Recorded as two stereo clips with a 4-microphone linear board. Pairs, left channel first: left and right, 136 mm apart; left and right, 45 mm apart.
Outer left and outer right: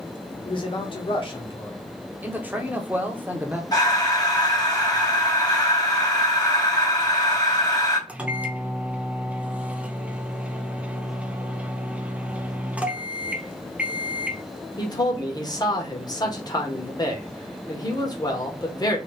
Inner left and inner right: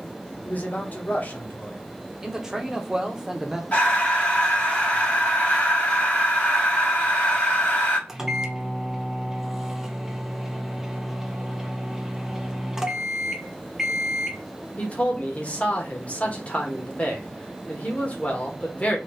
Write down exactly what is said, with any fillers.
He was about to rush on his way. In the train of wealth and the men. He told me he saw him such a time in the bay, that he was well, but very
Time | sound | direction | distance
0.5 | a man speaking | 40° left (ahead or behind) | 1.2 m
2.2 | a man speaking | 10° right (ahead or behind) | 0.7 m
3.7 | breathing | 30° left (ahead or behind) | 1.5 m
8.1 | a microwave | 10° right (ahead or behind) | 0.5 m
14.8 | a man speaking | 30° left (ahead or behind) | 1.1 m